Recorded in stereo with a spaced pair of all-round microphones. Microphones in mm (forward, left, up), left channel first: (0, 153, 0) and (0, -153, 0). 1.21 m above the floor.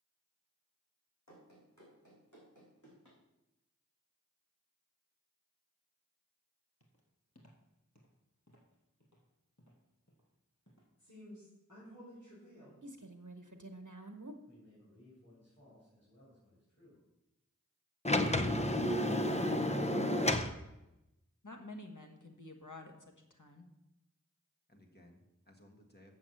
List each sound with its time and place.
1.3 s running footsteps: 60° left (ahead or behind), 4.5 m; by 3.2 s 75° left (ahead or behind), 4.5 m
6.8 s footsteps: 50° left (ahead or behind), 1.9 m; by 10.9 s 65° left (ahead or behind), 3.5 m
11.0 s a woman speaking: 75° left (ahead or behind), 4.5 m
12.8 s a woman speaking: 70° right (ahead or behind), 1.2 m
14.5 s a man speaking: 50° left (ahead or behind), 3.5 m
18.1 s a sliding door: 20° left (ahead or behind), 0.6 m
21.4 s a woman speaking: 75° left (ahead or behind), 1.4 m
24.7 s a man speaking: 35° left (ahead or behind), 1.6 m